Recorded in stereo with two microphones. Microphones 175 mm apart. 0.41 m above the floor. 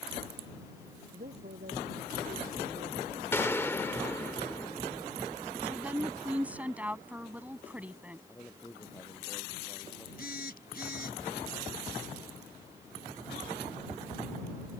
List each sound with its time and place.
1.1 s a man speaking: 60° right (ahead or behind)
3.3 s a gunshot: 15° left (ahead or behind)
5.6 s a woman speaking: 10° right (ahead or behind)
8.3 s a man speaking: 15° left (ahead or behind)
10.2 s a phone buzzing: 60° left (ahead or behind)